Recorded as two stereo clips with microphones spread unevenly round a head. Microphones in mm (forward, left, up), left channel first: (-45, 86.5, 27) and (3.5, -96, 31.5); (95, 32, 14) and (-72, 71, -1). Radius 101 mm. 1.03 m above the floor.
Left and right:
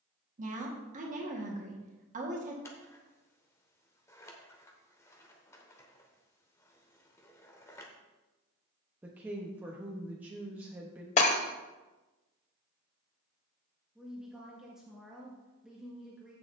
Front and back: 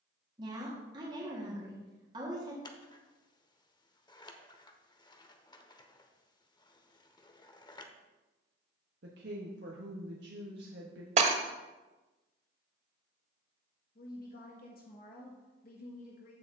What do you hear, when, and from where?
0.4 s a woman speaking: 125° right, 1.5 m
2.6 s scissors: 35° left, 0.8 m
9.0 s a woman speaking: 155° right, 1.0 m
11.2 s breaking glass: 140° left, 1.0 m
13.9 s a woman speaking: 15° left, 1.4 m